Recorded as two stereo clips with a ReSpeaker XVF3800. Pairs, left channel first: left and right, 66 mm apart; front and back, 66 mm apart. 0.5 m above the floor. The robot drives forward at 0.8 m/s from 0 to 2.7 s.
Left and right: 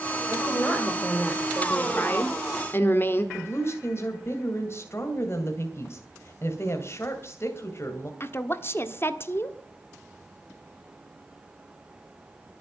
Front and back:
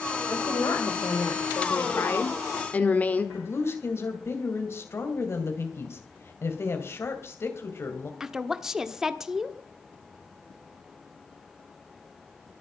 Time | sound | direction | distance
0.3 | a woman speaking | 20° left | 3 m
3.3 | a woman speaking | 45° left | 2.5 m
8.2 | a woman speaking | 100° left | 1.3 m